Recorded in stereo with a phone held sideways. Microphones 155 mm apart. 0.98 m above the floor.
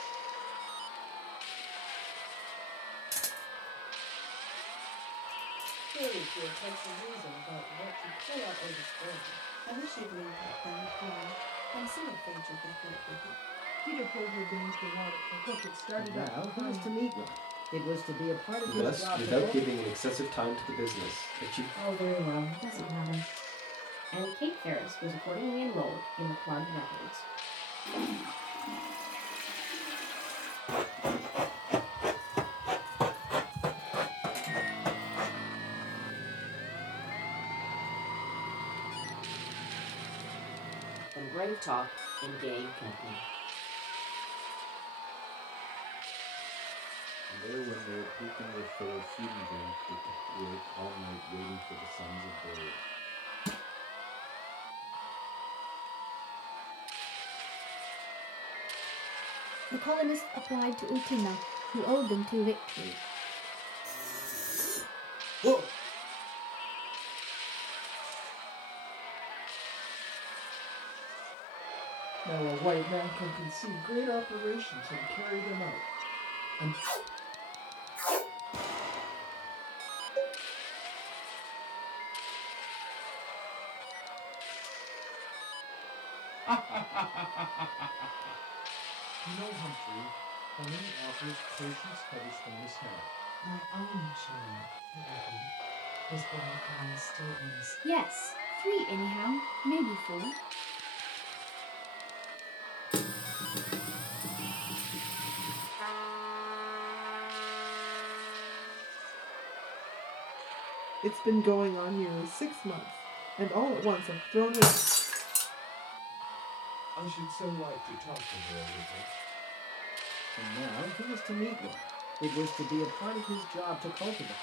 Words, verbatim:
Clearly she had had some reason about what to pull out over Stanton. I wish you'd leave that thing alone. I'm so afraid you'll get hurt with it. Peter pulled her beneath the water for hook. It started well, out. Who was to meet with? It was to be a part of his job. Without giving an excessive time to the business. You... Oh, very well. It doesn't matter. And Kate Ferris was accordingly enrolled in the club records. And brave talk and gay company. There, when they were peeking their fill of shooting drink, they kept awake all night waiting for the sons of birds. The colonists applied to Ultima, who owed them two victories. Whoa! Now a white man can conceive great operations and carry them out. And you know, Humphrey, Clement offers Patience Heatherstone's hand. My own child, Eddie, is born from my statements. Yes, three anyhow, maybe four. It's been going on nearly six months, and all at once I've thrown it. I should so like to talk to her a little. And now, who was to meet with? It was to be a part of his job to cultivate.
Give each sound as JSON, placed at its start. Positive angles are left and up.
{"t": 3.1, "sound": "a camera shutter", "side_deg": -20, "distance_m": 0.8}
{"t": 5.9, "sound": "a woman speaking", "side_deg": -50, "distance_m": 2.0}
{"t": 9.7, "sound": "a woman speaking", "side_deg": -45, "distance_m": 2.0}
{"t": 13.8, "sound": "a woman speaking", "side_deg": -55, "distance_m": 1.1}
{"t": 16.0, "sound": "a man speaking", "side_deg": -15, "distance_m": 0.6}
{"t": 18.7, "sound": "a man speaking", "side_deg": 5, "distance_m": 1.6}
{"t": 21.8, "sound": "a woman speaking", "side_deg": -55, "distance_m": 1.3}
{"t": 27.9, "sound": "a toilet flushing", "side_deg": -10, "distance_m": 0.7}
{"t": 30.7, "sound": "running footsteps", "side_deg": -10, "distance_m": 1.1}
{"t": 34.3, "sound": "a microwave", "side_deg": -70, "distance_m": 0.8}
{"t": 41.1, "sound": "a woman speaking", "side_deg": -30, "distance_m": 1.8}
{"t": 47.3, "sound": "a man speaking", "side_deg": -65, "distance_m": 1.1}
{"t": 53.5, "sound": "crushing", "side_deg": 5, "distance_m": 2.0}
{"t": 59.7, "sound": "a woman speaking", "side_deg": -65, "distance_m": 0.6}
{"t": 63.8, "sound": "a zipper", "side_deg": -5, "distance_m": 1.6}
{"t": 65.4, "sound": "a shout", "side_deg": -45, "distance_m": 1.2}
{"t": 72.2, "sound": "a woman speaking", "side_deg": -50, "distance_m": 1.3}
{"t": 76.8, "sound": "tape being pulled", "side_deg": 10, "distance_m": 0.6}
{"t": 78.5, "sound": "an explosion", "side_deg": -40, "distance_m": 1.6}
{"t": 80.2, "sound": "a cowbell", "side_deg": -5, "distance_m": 1.1}
{"t": 86.5, "sound": "laughter", "side_deg": -5, "distance_m": 2.0}
{"t": 89.2, "sound": "a man speaking", "side_deg": -60, "distance_m": 1.1}
{"t": 93.4, "sound": "a woman speaking", "side_deg": -45, "distance_m": 2.5}
{"t": 97.8, "sound": "a woman speaking", "side_deg": -65, "distance_m": 1.1}
{"t": 102.9, "sound": "a running tap", "side_deg": 30, "distance_m": 0.6}
{"t": 105.8, "sound": "a trumpet", "side_deg": -15, "distance_m": 0.9}
{"t": 111.0, "sound": "a woman speaking", "side_deg": -45, "distance_m": 0.6}
{"t": 114.5, "sound": "breaking glass", "side_deg": 0, "distance_m": 1.2}
{"t": 117.0, "sound": "a man speaking", "side_deg": -50, "distance_m": 2.0}
{"t": 120.4, "sound": "a man speaking", "side_deg": -20, "distance_m": 0.7}